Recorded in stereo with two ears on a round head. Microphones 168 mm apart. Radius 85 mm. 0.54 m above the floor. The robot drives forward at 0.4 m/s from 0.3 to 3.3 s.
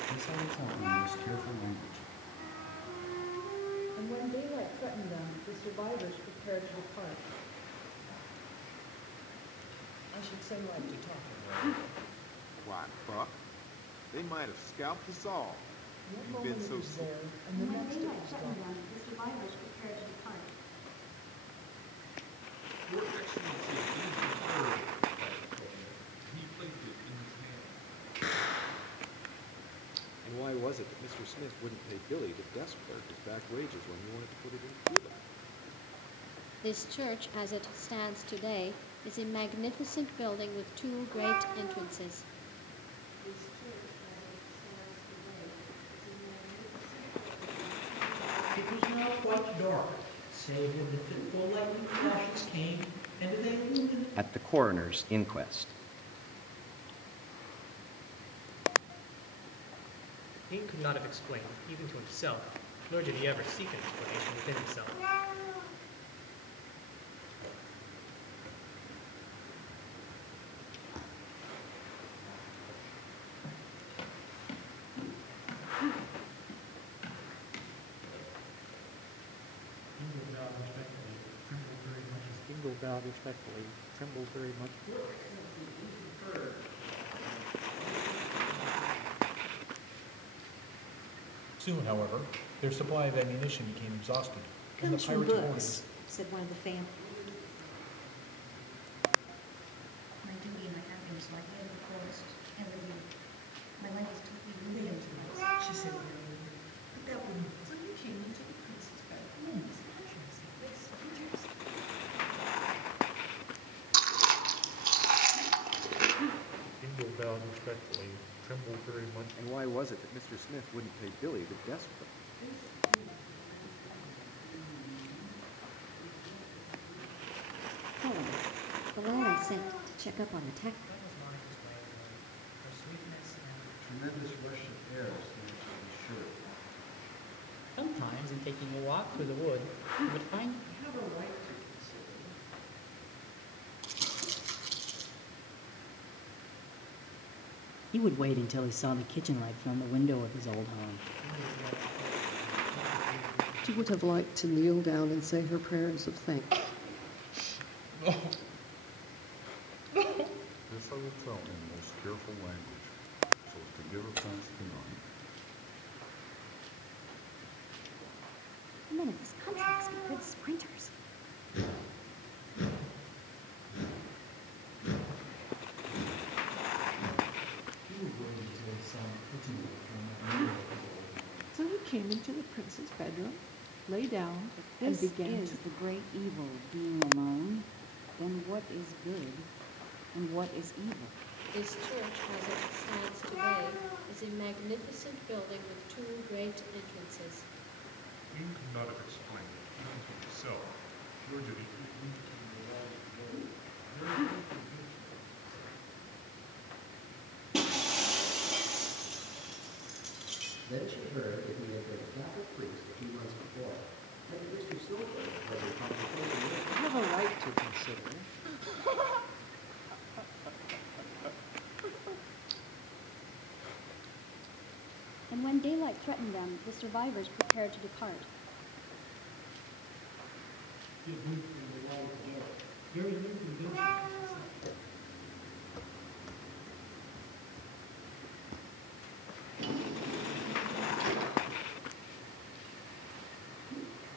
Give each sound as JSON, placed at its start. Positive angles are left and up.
{"t": 0.1, "sound": "a man speaking", "side_deg": 45, "distance_m": 3.0}
{"t": 2.4, "sound": "a flute", "side_deg": -60, "distance_m": 5.5}
{"t": 4.0, "sound": "a woman speaking", "side_deg": 25, "distance_m": 2.0}
{"t": 10.1, "sound": "a man speaking", "side_deg": 35, "distance_m": 3.0}
{"t": 12.7, "sound": "a man speaking", "side_deg": 15, "distance_m": 0.9}
{"t": 16.1, "sound": "a woman speaking", "side_deg": -25, "distance_m": 2.5}
{"t": 17.6, "sound": "a woman speaking", "side_deg": 10, "distance_m": 7.0}
{"t": 22.9, "sound": "a man speaking", "side_deg": -80, "distance_m": 5.0}
{"t": 28.2, "sound": "an explosion", "side_deg": 70, "distance_m": 3.0}
{"t": 30.2, "sound": "a man speaking", "side_deg": 30, "distance_m": 0.9}
{"t": 36.6, "sound": "a woman speaking", "side_deg": 30, "distance_m": 0.9}
{"t": 43.2, "sound": "a woman speaking", "side_deg": 35, "distance_m": 9.5}
{"t": 48.6, "sound": "a man speaking", "side_deg": 85, "distance_m": 10.0}
{"t": 54.2, "sound": "a man speaking", "side_deg": -5, "distance_m": 0.7}
{"t": 60.5, "sound": "a man speaking", "side_deg": 55, "distance_m": 2.0}
{"t": 67.4, "sound": "footsteps", "side_deg": -55, "distance_m": 2.0}
{"t": 73.4, "sound": "footsteps", "side_deg": 25, "distance_m": 5.0}
{"t": 80.0, "sound": "a man speaking", "side_deg": -65, "distance_m": 6.0}
{"t": 82.5, "sound": "a man speaking", "side_deg": -20, "distance_m": 0.8}
{"t": 84.9, "sound": "a man speaking", "side_deg": 60, "distance_m": 6.5}
{"t": 91.6, "sound": "a man speaking", "side_deg": -35, "distance_m": 1.9}
{"t": 94.8, "sound": "a woman speaking", "side_deg": 40, "distance_m": 1.3}
{"t": 97.0, "sound": "a man speaking", "side_deg": -70, "distance_m": 6.5}
{"t": 100.2, "sound": "a woman speaking", "side_deg": -55, "distance_m": 4.0}
{"t": 104.7, "sound": "a woman speaking", "side_deg": -70, "distance_m": 7.0}
{"t": 107.7, "sound": "a woman speaking", "side_deg": 60, "distance_m": 4.0}
{"t": 109.4, "sound": "a woman speaking", "side_deg": -40, "distance_m": 10.0}
{"t": 113.9, "sound": "chewing", "side_deg": -50, "distance_m": 1.2}
{"t": 116.8, "sound": "a man speaking", "side_deg": 0, "distance_m": 2.5}
{"t": 119.4, "sound": "a man speaking", "side_deg": 15, "distance_m": 0.7}
{"t": 122.2, "sound": "a woman speaking", "side_deg": 85, "distance_m": 7.5}
{"t": 128.0, "sound": "a woman speaking", "side_deg": -45, "distance_m": 0.9}
{"t": 130.9, "sound": "a man speaking", "side_deg": 65, "distance_m": 3.0}
{"t": 133.7, "sound": "a man speaking", "side_deg": 75, "distance_m": 4.0}
{"t": 137.8, "sound": "a man speaking", "side_deg": 40, "distance_m": 1.7}
{"t": 140.7, "sound": "a man speaking", "side_deg": -40, "distance_m": 7.0}
{"t": 143.8, "sound": "crumpling", "side_deg": -35, "distance_m": 5.5}
{"t": 147.9, "sound": "a man speaking", "side_deg": 35, "distance_m": 0.7}
{"t": 151.2, "sound": "a man speaking", "side_deg": 85, "distance_m": 8.5}
{"t": 153.6, "sound": "a woman speaking", "side_deg": 20, "distance_m": 0.8}
{"t": 156.5, "sound": "crying", "side_deg": -40, "distance_m": 1.2}
{"t": 160.7, "sound": "a man speaking", "side_deg": 15, "distance_m": 1.8}
{"t": 164.2, "sound": "tearing paper", "side_deg": -10, "distance_m": 1.6}
{"t": 168.9, "sound": "a woman speaking", "side_deg": -10, "distance_m": 1.0}
{"t": 171.5, "sound": "a whoosh", "side_deg": 75, "distance_m": 5.5}
{"t": 177.9, "sound": "a man speaking", "side_deg": 20, "distance_m": 9.0}
{"t": 181.5, "sound": "a woman speaking", "side_deg": -5, "distance_m": 0.7}
{"t": 184.6, "sound": "a woman speaking", "side_deg": -30, "distance_m": 0.8}
{"t": 191.5, "sound": "a woman speaking", "side_deg": -30, "distance_m": 2.5}
{"t": 198.3, "sound": "a man speaking", "side_deg": -70, "distance_m": 3.0}
{"t": 201.8, "sound": "a man speaking", "side_deg": 65, "distance_m": 3.5}
{"t": 207.5, "sound": "breaking glass", "side_deg": 0, "distance_m": 8.5}
{"t": 210.7, "sound": "a man speaking", "side_deg": -25, "distance_m": 8.0}
{"t": 216.7, "sound": "a man speaking", "side_deg": -25, "distance_m": 1.0}
{"t": 218.4, "sound": "laughter", "side_deg": -30, "distance_m": 1.0}
{"t": 225.3, "sound": "a woman speaking", "side_deg": 30, "distance_m": 0.8}
{"t": 231.1, "sound": "a man speaking", "side_deg": -55, "distance_m": 5.5}
{"t": 234.6, "sound": "footsteps", "side_deg": 55, "distance_m": 1.0}
{"t": 239.6, "sound": "a drawer", "side_deg": -70, "distance_m": 5.0}